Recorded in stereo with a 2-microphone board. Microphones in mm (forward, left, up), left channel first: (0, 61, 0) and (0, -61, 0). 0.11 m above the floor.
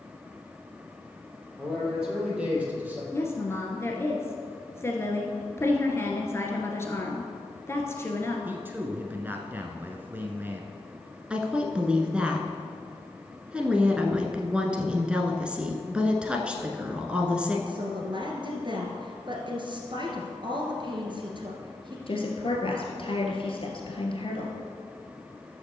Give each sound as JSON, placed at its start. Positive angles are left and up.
{"t": 1.6, "sound": "a man speaking", "side_deg": 0, "distance_m": 3.0}
{"t": 3.1, "sound": "a woman speaking", "side_deg": 20, "distance_m": 1.6}
{"t": 8.4, "sound": "a man speaking", "side_deg": -15, "distance_m": 1.1}
{"t": 11.3, "sound": "a woman speaking", "side_deg": -10, "distance_m": 1.1}
{"t": 17.7, "sound": "a woman speaking", "side_deg": -45, "distance_m": 2.0}
{"t": 22.1, "sound": "a woman speaking", "side_deg": 50, "distance_m": 1.8}